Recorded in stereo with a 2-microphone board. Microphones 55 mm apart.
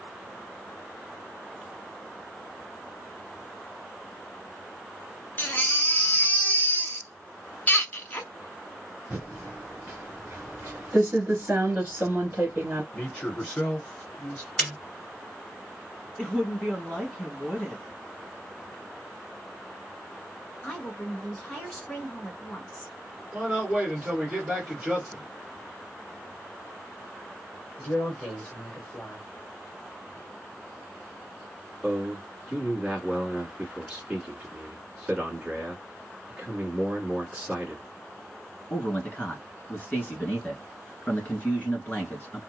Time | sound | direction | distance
5.4 | a baby crying | 30° left (ahead or behind) | 0.8 m
9.1 | typing on a keyboard | 35° right (ahead or behind) | 1.5 m
12.9 | a man speaking | 15° left (ahead or behind) | 1.9 m
14.6 | a snare drum | 5° left (ahead or behind) | 1.7 m
16.2 | a woman speaking | 10° left (ahead or behind) | 1.3 m
20.6 | a woman speaking | 20° left (ahead or behind) | 1.2 m
23.3 | a man speaking | 20° right (ahead or behind) | 1.8 m
27.8 | a man speaking | 25° left (ahead or behind) | 1.8 m
31.8 | a man speaking | 20° right (ahead or behind) | 1.2 m
38.7 | a man speaking | 30° left (ahead or behind) | 1.4 m